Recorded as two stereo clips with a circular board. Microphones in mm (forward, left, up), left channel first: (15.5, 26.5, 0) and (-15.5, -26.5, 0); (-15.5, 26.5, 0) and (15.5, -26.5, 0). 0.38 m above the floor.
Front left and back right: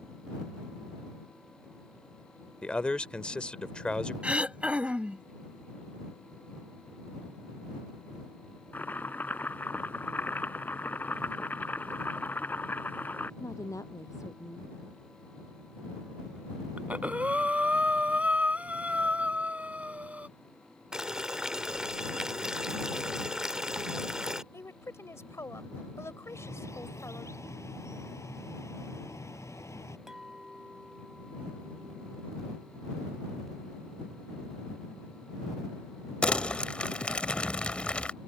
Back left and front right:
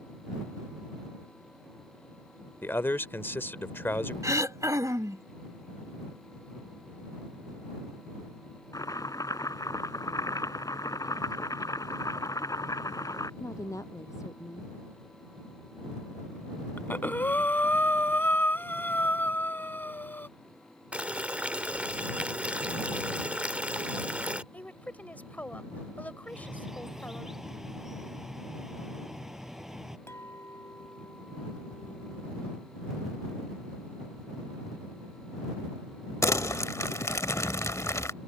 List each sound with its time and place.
2.6 s a man speaking: 125° left
4.2 s throat clearing: 50° right
8.7 s chopping: 120° left
13.4 s a woman speaking: 90° left
16.8 s breathing: 175° left
20.9 s boiling: 65° right
24.5 s a woman speaking: 65° left
26.3 s a bird: 25° left
30.1 s a clink: 160° left
36.2 s crumpling: 130° left